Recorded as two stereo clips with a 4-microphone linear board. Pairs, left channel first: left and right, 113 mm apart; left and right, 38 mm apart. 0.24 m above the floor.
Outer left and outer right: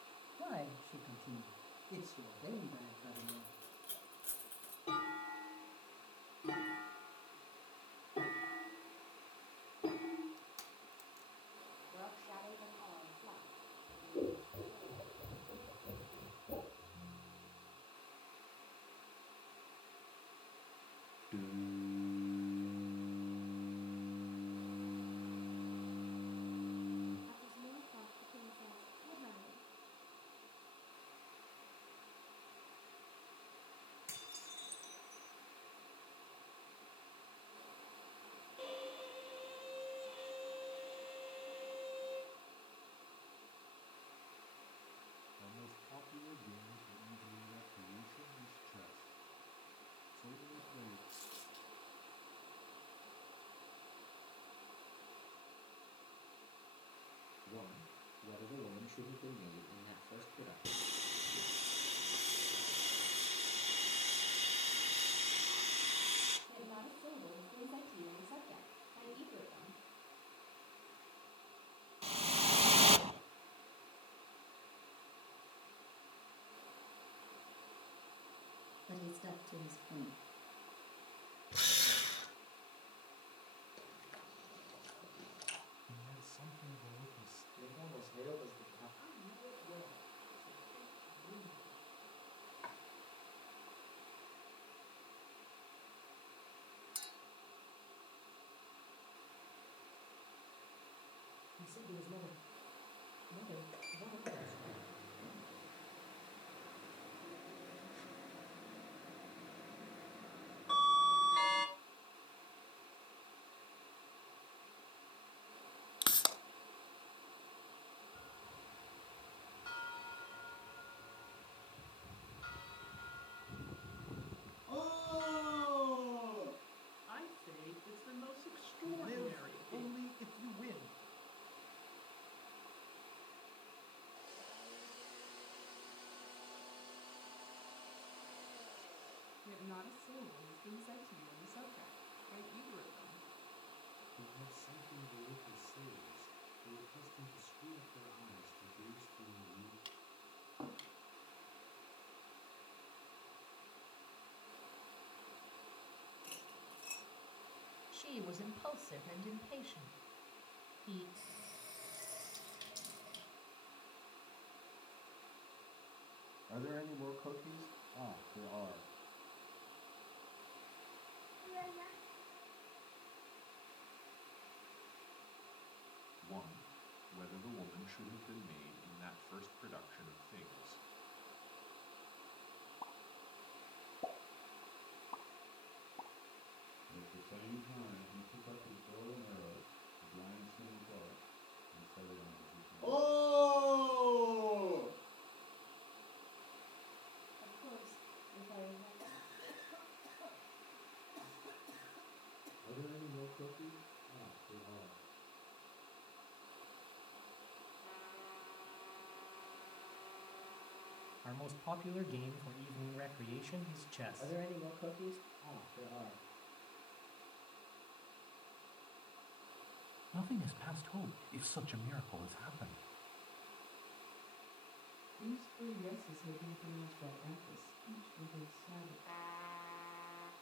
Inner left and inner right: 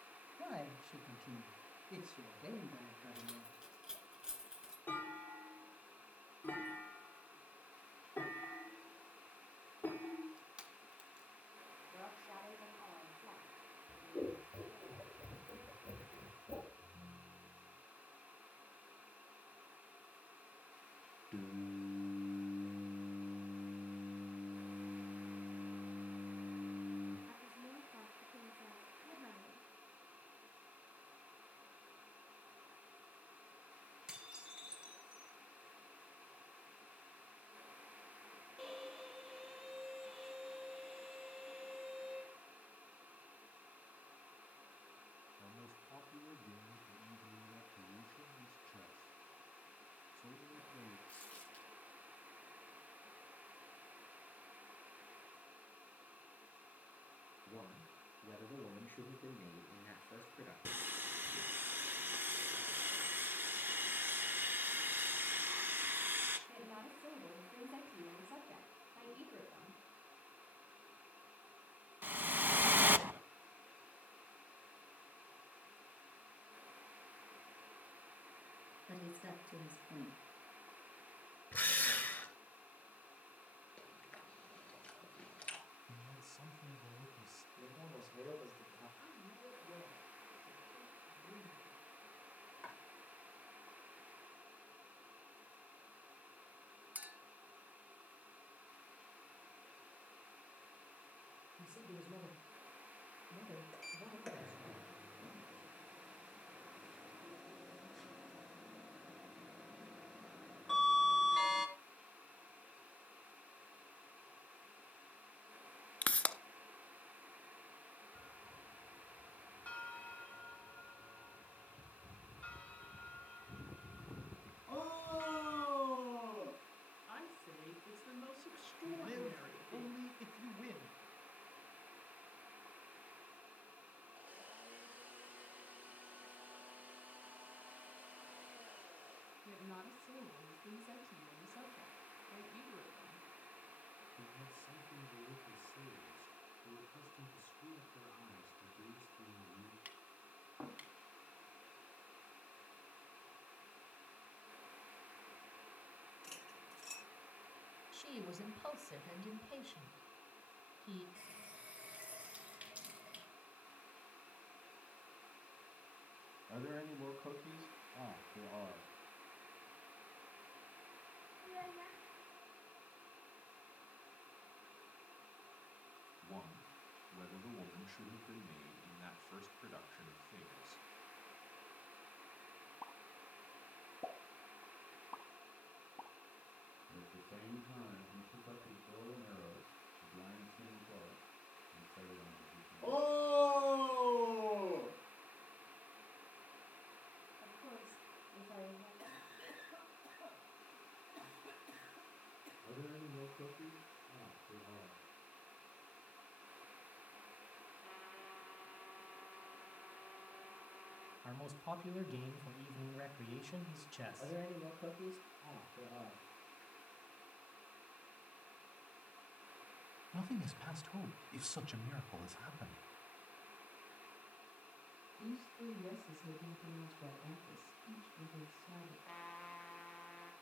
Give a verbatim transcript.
Why, she continued, it's your game I've got to know. Dark shadows and all flat. Our most popular game for evening recreation is chess. So do we play it. One, whether the woman should have been made in that first production. But not a single has been sent to you on the subject by either of them. But he stuck to his point. He had something about his... Llegó los velos de capa. He said to his mother, Mother, what is that? It's the most extraordinary. Live only if you win. Yet not a syllable has been said to you on the subject by either of them. He had something to look his sails, who were accustomed to screw up their eyes to gaze through the room. She was impulsive and impatient. He... Are there any more cookies? Ah, there are. Yeah, yeah. One, whether the woman should have been made in that first production of Things. At the same time, he took up his bow and arrows, his lion skin bark, and set it on his head. Oh! Of course, if I had that. Are there any more cookies? Ah, there are. Our most popular game for evening recreation is chess. Are there any more cookies? Ah, there are. Nothing is past hope if such a miracle has happened. These three yeses will be pronounced by Empress, each with a silent.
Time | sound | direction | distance
0.4 | a man speaking | 10° right (ahead or behind) | 1.5 m
3.1 | keys jangling | 20° right (ahead or behind) | 2 m
4.9 | a clunk | 80° left | 7 m
10.4 | crushing | 30° right (ahead or behind) | 1.9 m
11.8 | a woman speaking | centre (ahead or behind) | 9.5 m
13.9 | scissors | 70° left (ahead or behind) | 2.5 m
16.8 | a ringtone | centre (ahead or behind) | 5.5 m
21.3 | singing | 20° left (ahead or behind) | 2.5 m
27.3 | a woman speaking | 40° right (ahead or behind) | 4 m
34.1 | dishes clattering | 25° right (ahead or behind) | 2.5 m
38.6 | a violin | 5° right (ahead or behind) | 1.6 m
45.4 | a man speaking | 40° left (ahead or behind) | 1.3 m
51.1 | crumpling | 50° left (ahead or behind) | 9 m
57.5 | a man speaking | 65° left (ahead or behind) | 4.5 m
60.6 | sawing | 75° right (ahead or behind) | 1.3 m
66.5 | a woman speaking | 50° right (ahead or behind) | 2.5 m
72.0 | a whoosh | 65° right (ahead or behind) | 0.5 m
78.9 | a woman speaking | 40° right (ahead or behind) | 4.5 m
81.5 | a drill | 65° left (ahead or behind) | 2.5 m
83.8 | chewing | 35° left (ahead or behind) | 2.5 m
85.9 | a man speaking | 5° left (ahead or behind) | 1.6 m
87.6 | a man speaking | 5° left (ahead or behind) | 8 m
89.0 | a woman speaking | 30° left (ahead or behind) | 5 m
92.6 | chopping | 20° left (ahead or behind) | 10 m
97.0 | a clink | 50° right (ahead or behind) | 1.6 m
101.6 | a man speaking | 25° right (ahead or behind) | 6 m
103.7 | a sliding door | 5° left (ahead or behind) | 1.7 m
116.0 | a pop | 45° left (ahead or behind) | 0.6 m
118.2 | a bell | 45° left (ahead or behind) | 1.2 m
124.7 | a shout | 75° left (ahead or behind) | 6.5 m
127.1 | a woman speaking | 10° left (ahead or behind) | 4 m
128.8 | a man speaking | 25° right (ahead or behind) | 1.6 m
134.0 | a blender | 40° right (ahead or behind) | 5 m
139.4 | a woman speaking | 25° left (ahead or behind) | 3 m
144.2 | a man speaking | 60° left (ahead or behind) | 2 m
149.8 | tapping | 50° right (ahead or behind) | 1.9 m
156.2 | cutlery clinking | 15° left (ahead or behind) | 4 m
157.9 | a woman speaking | 5° right (ahead or behind) | 1.1 m
161.2 | a running tap | 40° right (ahead or behind) | 2.5 m
166.5 | a man speaking | 30° right (ahead or behind) | 1.3 m
171.4 | a child speaking | 20° right (ahead or behind) | 0.8 m
176.2 | a man speaking | 5° left (ahead or behind) | 1.8 m
182.8 | a pop | 60° left (ahead or behind) | 1.0 m
186.9 | a man speaking | 70° left (ahead or behind) | 4.5 m
192.8 | a shout | 70° left (ahead or behind) | 6.5 m
197.4 | a woman speaking | 75° left (ahead or behind) | 5 m
199.0 | a cough | 35° right (ahead or behind) | 6.5 m
202.6 | a man speaking | 60° left (ahead or behind) | 2.5 m
207.8 | a trumpet | 35° left (ahead or behind) | 5 m
211.2 | a man speaking | centre (ahead or behind) | 1.8 m
214.2 | a man speaking | 5° left (ahead or behind) | 4 m
220.1 | a man speaking | 15° right (ahead or behind) | 1.0 m
225.2 | a woman speaking | centre (ahead or behind) | 9 m
229.1 | a trumpet | 25° left (ahead or behind) | 2 m